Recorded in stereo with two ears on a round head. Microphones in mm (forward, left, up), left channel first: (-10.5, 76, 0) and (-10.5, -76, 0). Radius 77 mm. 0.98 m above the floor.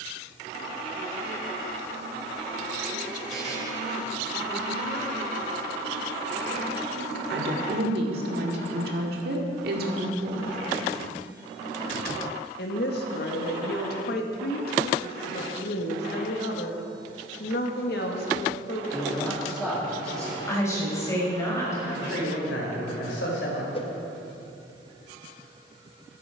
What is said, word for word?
I don't believe someone taking charge of it. It's wonderful. In this thread, I yield quite three times as feelings as the other. Nothing else is appropriate. I should say not. I'm sure you would not do that. So sad.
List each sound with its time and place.
3.3 s a buzzer: centre (ahead or behind), 3.5 m
7.3 s a woman speaking: 60° right (ahead or behind), 2 m
12.6 s a woman speaking: 65° left (ahead or behind), 1.6 m
18.9 s a man speaking: 5° left (ahead or behind), 2.5 m
20.5 s a woman speaking: 15° left (ahead or behind), 4 m
21.9 s a man speaking: 70° left (ahead or behind), 3.5 m
23.7 s a whoosh: 35° left (ahead or behind), 1.0 m